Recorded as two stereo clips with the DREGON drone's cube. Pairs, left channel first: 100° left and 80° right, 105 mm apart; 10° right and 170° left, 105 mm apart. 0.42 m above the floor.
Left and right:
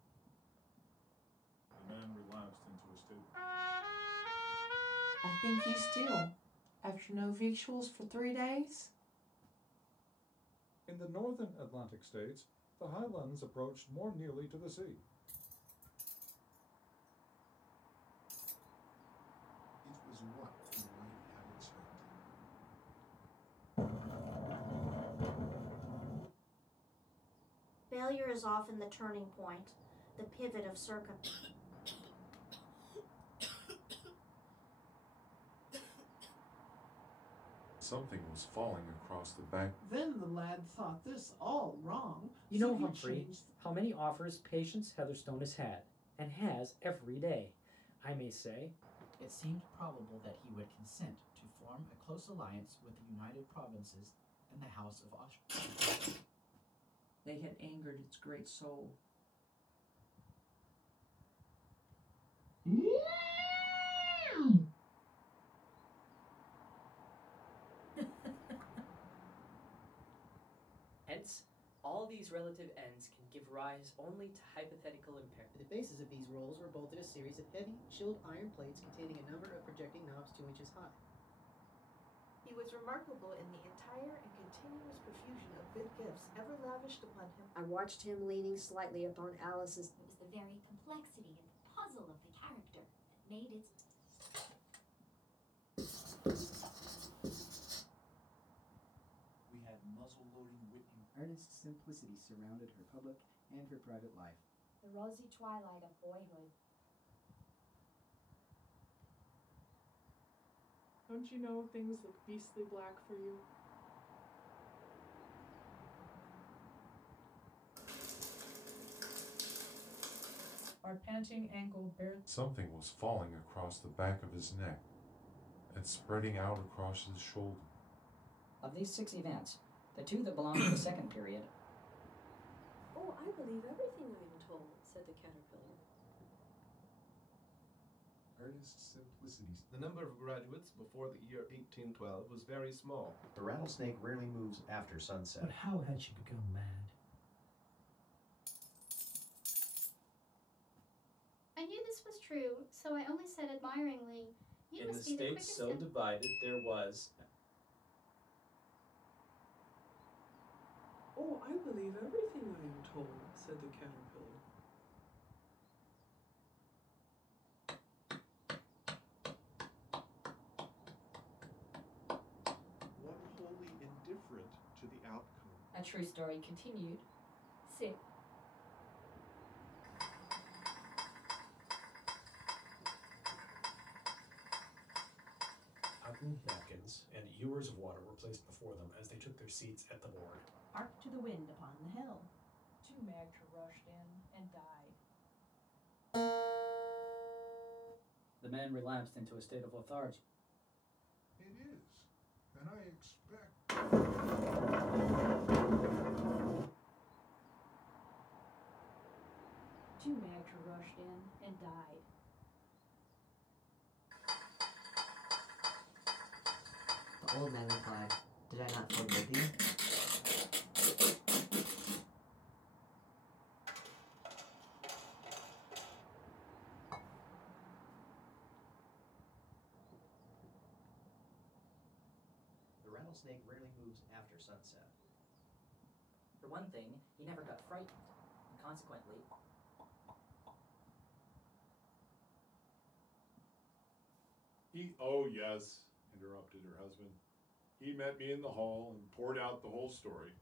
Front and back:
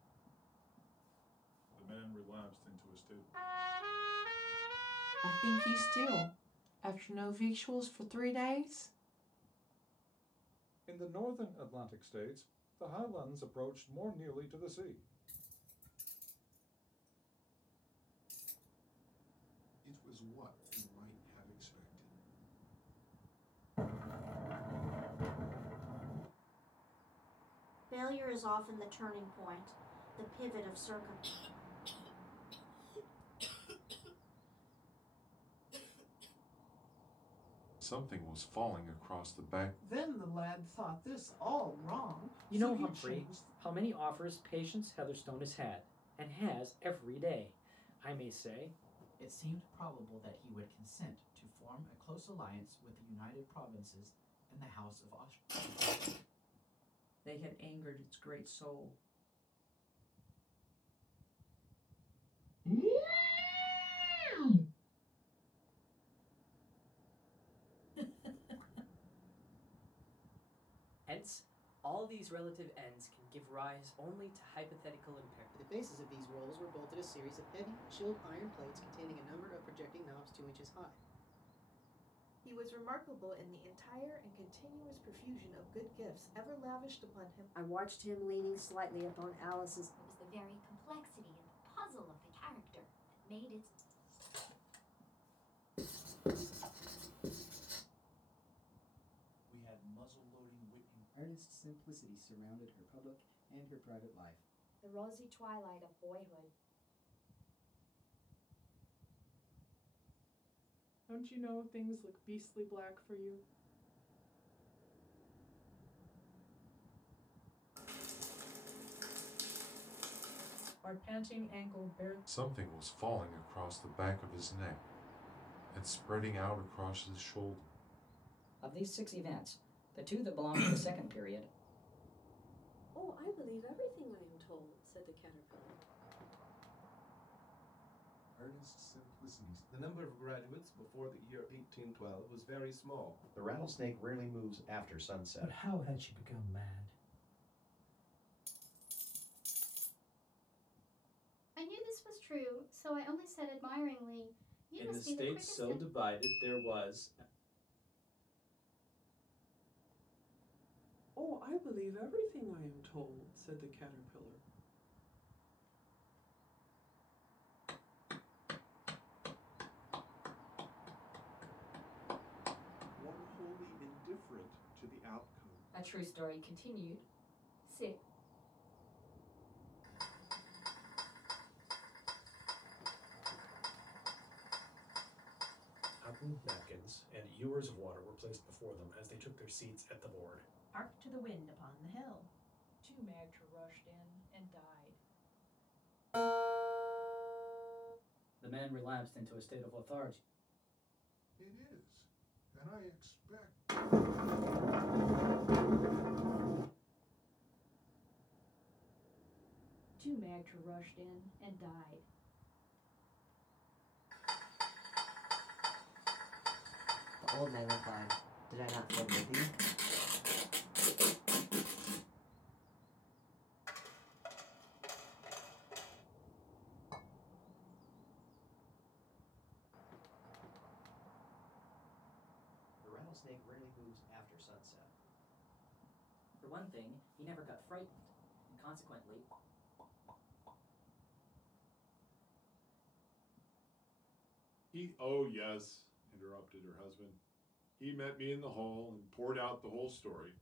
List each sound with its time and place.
1.8 s a man speaking: 120° right, 1.8 m; by 3.2 s 90° right, 1.3 m
3.3 s a trumpet: 130° right, 0.6 m
5.2 s a woman speaking: 90° right, 1.1 m
10.9 s a man speaking: 90° left, 0.8 m
15.3 s keys jangling: 80° right, 2.5 m
19.8 s a man speaking: 25° right, 2 m
23.8 s a sliding door: 95° left, 0.8 m
27.9 s a woman speaking: 165° right, 1.1 m
31.2 s a cough: 25° right, 2 m
37.8 s a man speaking: 85° right, 0.8 m
39.8 s a woman speaking: 65° right, 2.0 m
42.5 s a man speaking: 120° left, 0.8 m
49.2 s a man speaking: 70° right, 2.5 m
55.5 s scissors: 65° right, 1.9 m
57.2 s a woman speaking: 85° right, 2.5 m
62.6 s a scream: 80° right, 2.5 m
68.0 s a giggle: 10° right, 0.7 m
71.1 s a man speaking: 145° right, 1.2 m
75.5 s a man speaking: 80° left, 0.8 m
82.5 s a woman speaking: 165° left, 1.3 m
87.5 s a woman speaking: 15° right, 0.8 m
90.0 s a woman speaking: 90° right, 1.7 m
93.8 s cutlery clinking: 45° right, 1.0 m
95.8 s writing: 120° right, 0.9 m
99.5 s a man speaking: 45° right, 2 m
101.1 s a man speaking: 35° right, 2.5 m
104.8 s a woman speaking: 100° right, 1.6 m
111.1 s a woman speaking: 45° left, 0.7 m
117.8 s dripping: 130° right, 0.6 m
120.8 s a woman speaking: 90° right, 2 m
122.3 s a man speaking: 75° left, 0.9 m
128.6 s a man speaking: 95° right, 1.5 m
130.5 s throat clearing: 65° right, 1.4 m
132.9 s a woman speaking: 35° right, 1.1 m
138.4 s a man speaking: 65° right, 2.5 m
139.7 s a man speaking: 15° left, 1.0 m
143.3 s a man speaking: 120° right, 1.7 m
145.4 s a man speaking: 65° right, 2.5 m
148.5 s a dropped coin: 175° right, 0.7 m
151.6 s a woman speaking: 175° right, 1.4 m
154.8 s a man speaking: 50° right, 1.8 m
156.2 s a clink: 35° right, 2 m
161.2 s a woman speaking: 140° right, 1.1 m
167.7 s a clap: straight ahead, 1.0 m
173.0 s a man speaking: 165° left, 0.7 m
175.7 s a woman speaking: 65° right, 2.5 m
179.8 s a rattle: straight ahead, 0.8 m
186.0 s a man speaking: 125° right, 1.6 m
190.7 s a woman speaking: 90° right, 2 m
192.8 s a woman speaking: 100° right, 1.9 m
196.1 s a guitar: 100° left, 1.0 m
198.4 s a man speaking: 85° right, 1.5 m
201.4 s a man speaking: 155° right, 1.5 m
203.7 s a sliding door: 170° right, 0.5 m
210.0 s a woman speaking: 130° right, 0.8 m
214.1 s a rattle: 85° right, 1.0 m
217.2 s a man speaking: 120° left, 1.1 m
218.7 s tearing paper: 75° right, 1.2 m
223.7 s a dropped coin: 75° right, 0.7 m
226.9 s a clink: 155° right, 1.5 m
232.8 s a man speaking: 55° right, 1.5 m
236.4 s a man speaking: 60° right, 1.2 m
239.3 s a pop: 70° right, 1.4 m
244.7 s a man speaking: 85° right, 1.4 m